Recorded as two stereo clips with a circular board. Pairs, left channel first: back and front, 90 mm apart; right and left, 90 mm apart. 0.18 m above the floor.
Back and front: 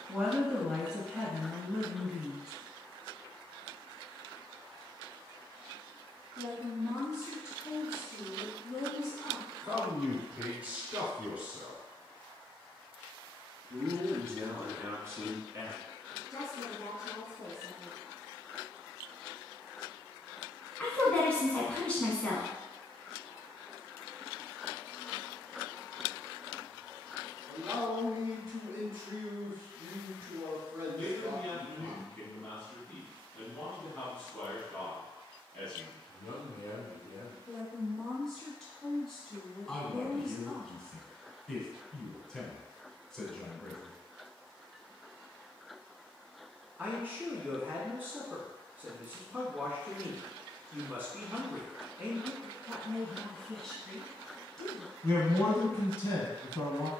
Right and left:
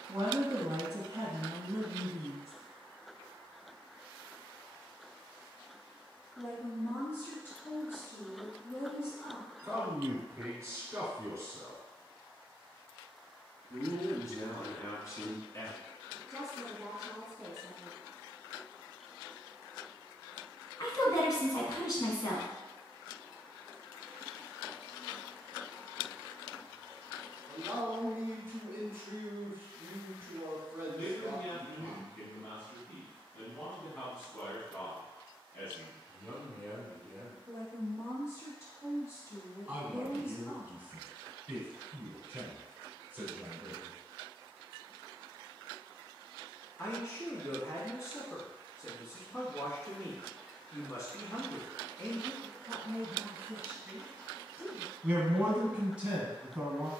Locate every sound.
0.1 s a woman speaking: 70° left, 1.1 m
6.4 s a woman speaking: 140° right, 1.6 m
9.6 s a man speaking: 55° left, 1.8 m
13.7 s a man speaking: 45° right, 1.5 m
16.3 s a woman speaking: 175° left, 1.5 m
20.8 s a woman speaking: 110° right, 1.5 m
27.5 s a man speaking: 45° left, 1.2 m
30.9 s a man speaking: 115° right, 1.7 m
36.1 s a man speaking: 145° right, 1.7 m
37.5 s a woman speaking: 95° right, 1.2 m
39.7 s a man speaking: 105° left, 1.0 m
46.8 s a man speaking: 60° right, 1.8 m
52.4 s a woman speaking: 105° left, 1.4 m
55.0 s a man speaking: 155° left, 1.5 m